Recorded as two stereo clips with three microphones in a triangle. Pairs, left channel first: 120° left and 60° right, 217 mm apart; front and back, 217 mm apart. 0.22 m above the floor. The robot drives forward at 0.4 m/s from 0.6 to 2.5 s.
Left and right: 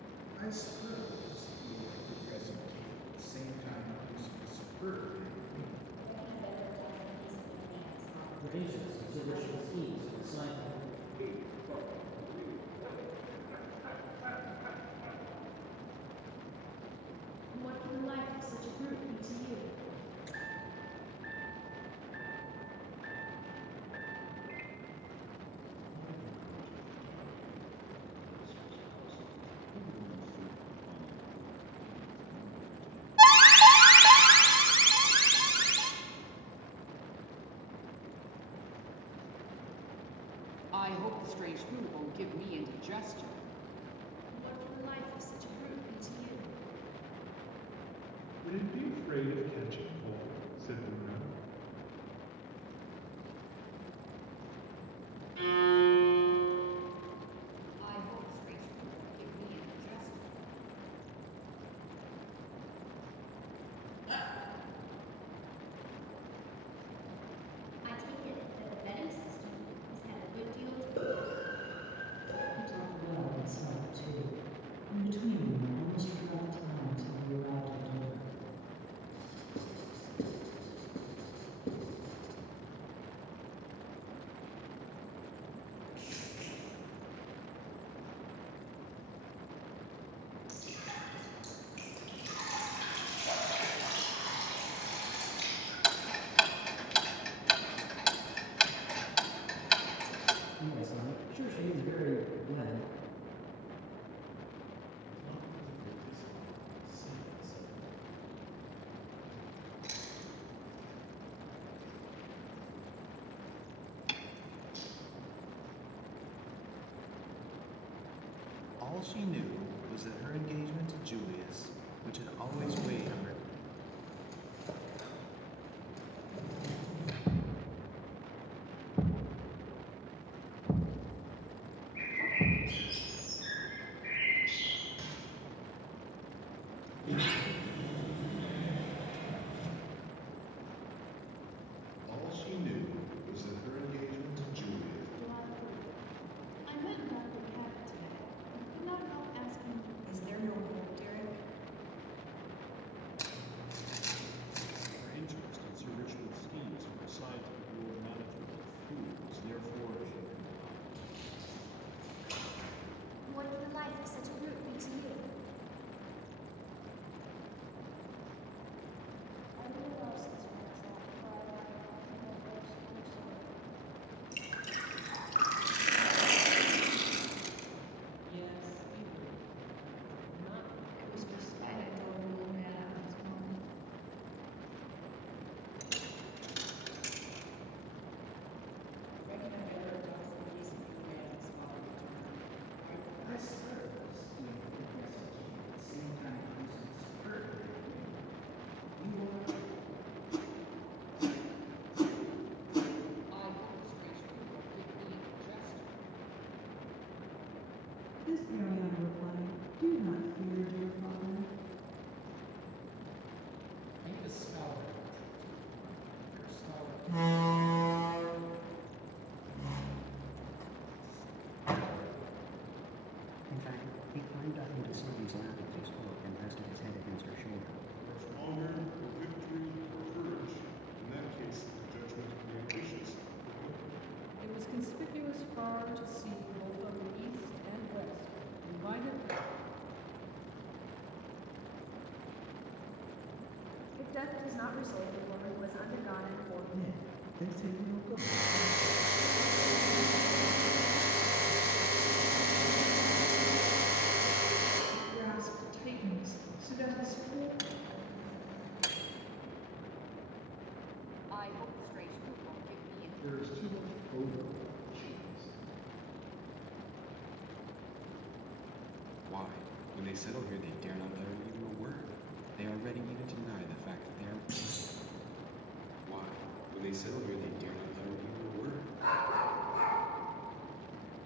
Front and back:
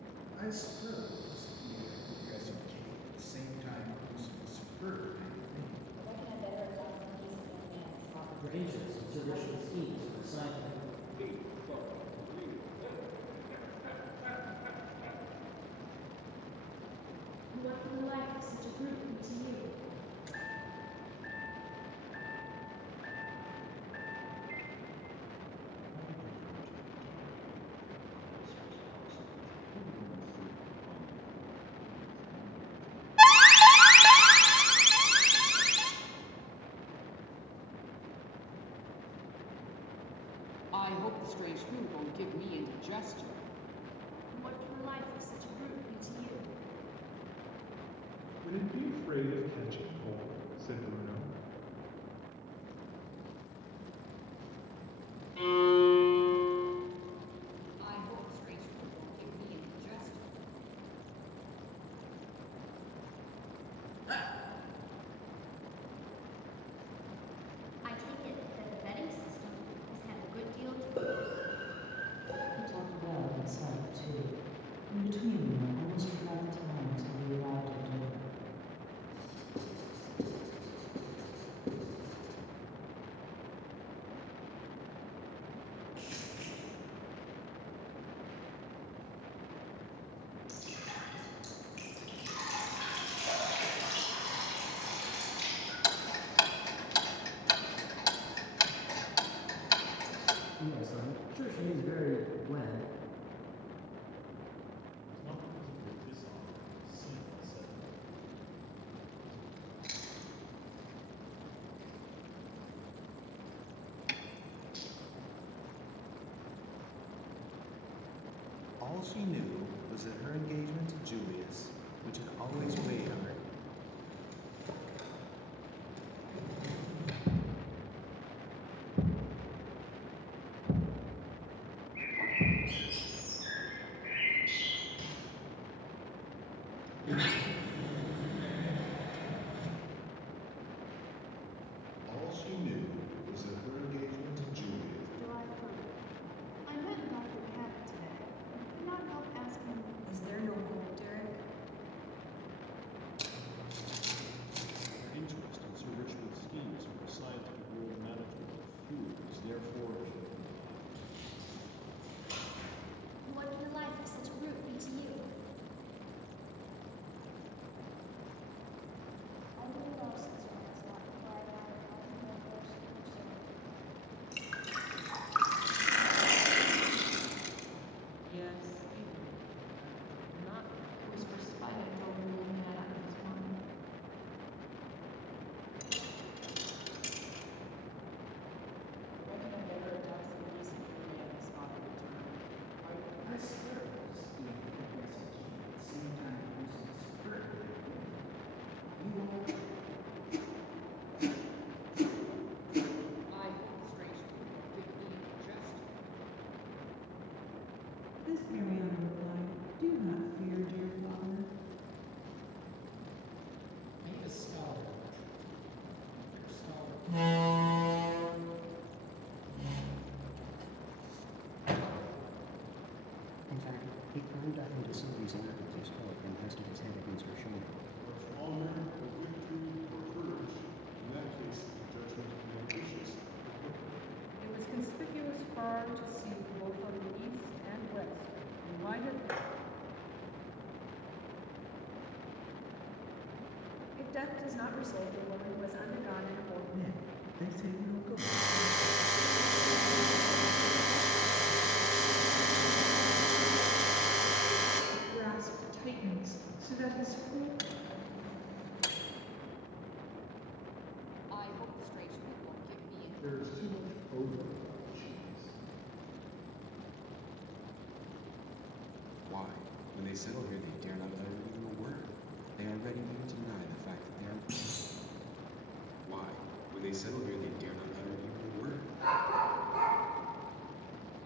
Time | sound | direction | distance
0.3 | a man speaking | 145° left | 3 m
6.0 | a woman speaking | 115° left | 5 m
8.4 | a man speaking | 170° left | 3.5 m
10.9 | a man speaking | 130° right | 2 m
17.5 | a woman speaking | 155° right | 3 m
20.3 | a chime | 95° left | 3 m
24.5 | a microwave | 10° left | 0.9 m
25.9 | a man speaking | 105° left | 5 m
29.7 | a man speaking | 70° right | 1.3 m
33.2 | an alarm | 95° right | 0.8 m
40.7 | a woman speaking | 40° right | 1.3 m
44.3 | a woman speaking | 105° left | 2 m
48.4 | a man speaking | 115° left | 2.5 m
55.4 | a violin | 60° right | 1.0 m
57.8 | a woman speaking | 165° left | 3 m
64.1 | a shout | 170° left | 2.5 m
67.8 | a woman speaking | 100° right | 1.8 m
71.0 | a scream | 120° left | 5.5 m
72.6 | a woman speaking | 110° left | 5.5 m
79.1 | writing | 125° left | 2.5 m
86.0 | crumpling | 160° left | 5.5 m
90.5 | dripping | 150° left | 5 m
95.8 | ticking | 40° left | 0.8 m
100.6 | a man speaking | 80° left | 2 m
105.0 | a man speaking | 115° left | 4.5 m
109.6 | chewing | 140° right | 2.5 m
114.1 | a snare drum | 170° left | 0.6 m
118.8 | a man speaking | 135° right | 1.0 m
122.4 | a drawer | 165° right | 2 m
127.3 | a thud | 160° right | 1.6 m
131.9 | a bird | 120° left | 5.5 m
135.0 | a rattle | 135° right | 3 m
137.0 | a sliding door | 170° left | 2 m
142.1 | a man speaking | 130° left | 3.5 m
145.2 | a woman speaking | 70° left | 1.5 m
150.1 | a woman speaking | 55° right | 1.8 m
153.2 | crumpling | straight behind | 1.1 m
155.0 | a man speaking | 175° left | 1.5 m
160.9 | sawing | 170° left | 5 m
163.3 | a woman speaking | 125° right | 1.9 m
169.5 | a woman speaking | 120° right | 2.0 m
174.3 | dripping | 90° left | 3 m
175.6 | tearing paper | 20° right | 1.4 m
178.2 | a woman speaking | 85° right | 1.7 m
181.0 | a woman speaking | 50° right | 2.0 m
185.8 | a dropped coin | 45° right | 1.2 m
189.2 | a woman speaking | 115° left | 2.5 m
193.2 | a man speaking | 125° left | 2.5 m
199.5 | a whoosh | 175° right | 1.6 m
203.3 | a woman speaking | 175° right | 3 m
208.2 | a woman speaking | 175° right | 1.8 m
214.0 | a man speaking | 140° right | 3.5 m
217.1 | a door slam | 170° right | 0.9 m
223.5 | a man speaking | 170° right | 1.2 m
228.0 | a man speaking | 120° left | 3 m
232.7 | a finger snap | 145° left | 0.9 m
234.4 | a woman speaking | 75° right | 1.4 m
239.3 | a gunshot | 100° right | 1.3 m
244.0 | a woman speaking | 85° left | 1.6 m
246.7 | a man speaking | 175° left | 2.5 m
248.2 | a drill | 95° left | 3 m
254.9 | a woman speaking | 165° left | 3 m
257.6 | a microwave | 25° right | 0.8 m
261.3 | a woman speaking | 10° left | 1.1 m
263.2 | a man speaking | 120° left | 1.5 m
269.3 | a man speaking | 140° right | 1.1 m
274.5 | a clunk | 105° left | 5 m
276.1 | a man speaking | 115° right | 1.6 m
279.0 | a dog barking | 145° left | 3.5 m